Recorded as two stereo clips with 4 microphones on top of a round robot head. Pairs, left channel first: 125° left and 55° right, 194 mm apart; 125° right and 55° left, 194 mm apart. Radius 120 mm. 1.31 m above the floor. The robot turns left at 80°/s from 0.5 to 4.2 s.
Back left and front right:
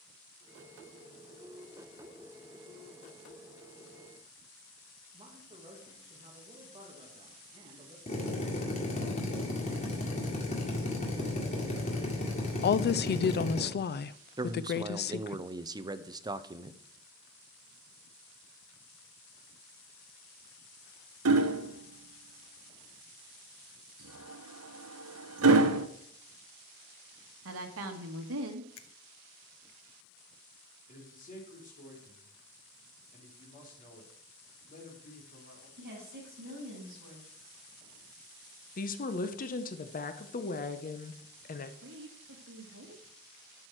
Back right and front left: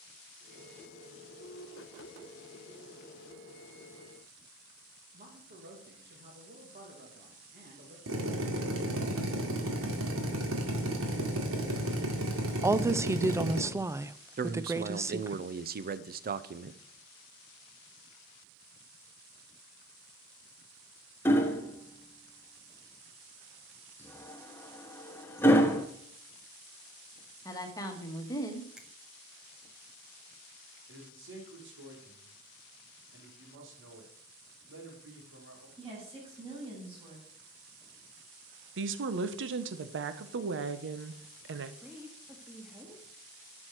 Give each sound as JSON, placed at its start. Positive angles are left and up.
{"t": 5.1, "sound": "a man speaking", "azimuth_deg": 10, "distance_m": 2.0}
{"t": 8.1, "sound": "a drill", "azimuth_deg": 70, "distance_m": 1.8}
{"t": 12.6, "sound": "a woman speaking", "azimuth_deg": 125, "distance_m": 0.5}
{"t": 14.4, "sound": "a man speaking", "azimuth_deg": 15, "distance_m": 0.6}
{"t": 21.2, "sound": "hammering", "azimuth_deg": -50, "distance_m": 0.5}
{"t": 27.4, "sound": "a woman speaking", "azimuth_deg": -55, "distance_m": 1.4}
{"t": 28.8, "sound": "a finger snap", "azimuth_deg": 140, "distance_m": 0.6}
{"t": 30.9, "sound": "a man speaking", "azimuth_deg": 75, "distance_m": 3.5}
{"t": 35.8, "sound": "a woman speaking", "azimuth_deg": -10, "distance_m": 7.0}
{"t": 38.8, "sound": "a woman speaking", "azimuth_deg": 80, "distance_m": 0.8}
{"t": 41.8, "sound": "a woman speaking", "azimuth_deg": -30, "distance_m": 2.0}